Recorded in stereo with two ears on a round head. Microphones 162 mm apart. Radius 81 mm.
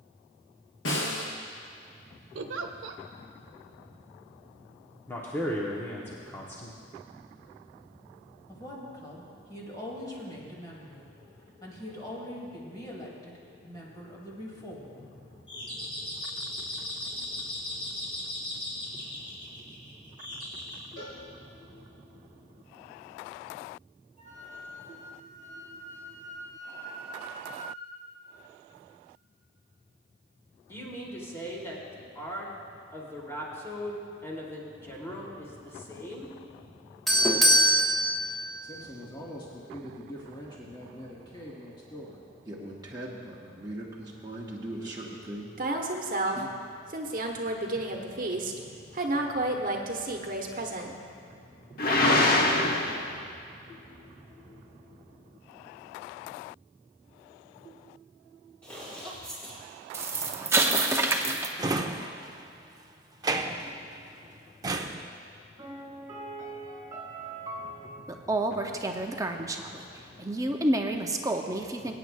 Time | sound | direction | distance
0.8 | a snare drum | 75° left (ahead or behind) | 4 m
2.4 | a giggle | 80° right | 0.7 m
5.1 | a man speaking | 15° left (ahead or behind) | 1.0 m
8.5 | a woman speaking | 20° left (ahead or behind) | 2.5 m
15.5 | a doorbell | 30° left (ahead or behind) | 4.5 m
21.0 | a cowbell | 70° left (ahead or behind) | 4 m
24.2 | a flute | 40° left (ahead or behind) | 5 m
30.7 | a man speaking | 15° left (ahead or behind) | 2.5 m
37.1 | a doorbell | centre (ahead or behind) | 1.2 m
38.6 | a man speaking | 25° left (ahead or behind) | 1.3 m
42.5 | a man speaking | 20° right (ahead or behind) | 1.1 m
45.6 | a woman speaking | 50° right (ahead or behind) | 1.1 m
51.8 | a whoosh | 55° left (ahead or behind) | 1.1 m
58.6 | footsteps | 5° left (ahead or behind) | 4.5 m
59.9 | an explosion | 15° right (ahead or behind) | 0.7 m
61.6 | a drawer | 20° right (ahead or behind) | 0.6 m
65.6 | a piano | 20° right (ahead or behind) | 2.5 m
68.1 | a woman speaking | 20° right (ahead or behind) | 0.7 m